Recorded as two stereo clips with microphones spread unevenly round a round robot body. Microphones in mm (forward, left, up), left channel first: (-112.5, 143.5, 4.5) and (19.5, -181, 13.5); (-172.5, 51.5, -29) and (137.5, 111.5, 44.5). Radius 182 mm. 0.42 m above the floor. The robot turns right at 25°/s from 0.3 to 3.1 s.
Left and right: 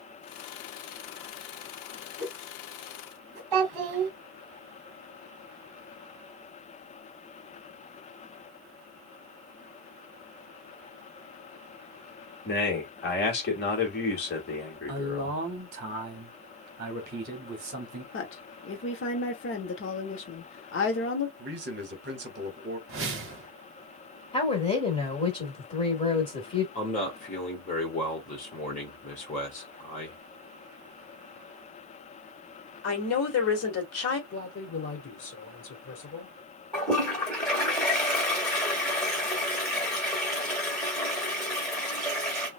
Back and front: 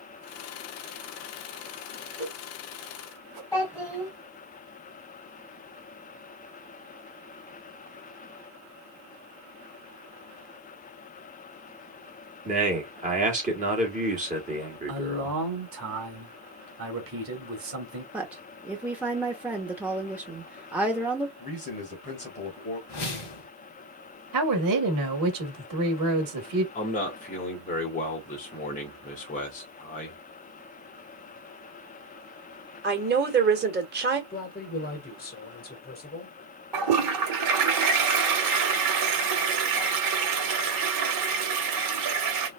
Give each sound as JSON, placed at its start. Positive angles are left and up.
{"t": 2.2, "sound": "a whoosh", "azimuth_deg": -25, "distance_m": 1.2}
{"t": 3.5, "sound": "a child speaking", "azimuth_deg": -95, "distance_m": 1.0}
{"t": 12.4, "sound": "a man speaking", "azimuth_deg": 80, "distance_m": 1.4}
{"t": 14.9, "sound": "a man speaking", "azimuth_deg": -25, "distance_m": 1.3}
{"t": 18.1, "sound": "a woman speaking", "azimuth_deg": 115, "distance_m": 0.9}
{"t": 21.4, "sound": "a man speaking", "azimuth_deg": -120, "distance_m": 1.5}
{"t": 22.9, "sound": "a whoosh", "azimuth_deg": -125, "distance_m": 1.1}
{"t": 24.3, "sound": "a woman speaking", "azimuth_deg": 40, "distance_m": 1.3}
{"t": 26.8, "sound": "a man speaking", "azimuth_deg": 165, "distance_m": 1.3}
{"t": 32.8, "sound": "a woman speaking", "azimuth_deg": 75, "distance_m": 1.4}
{"t": 34.3, "sound": "a man speaking", "azimuth_deg": 155, "distance_m": 1.4}
{"t": 36.7, "sound": "a toilet flushing", "azimuth_deg": 25, "distance_m": 1.3}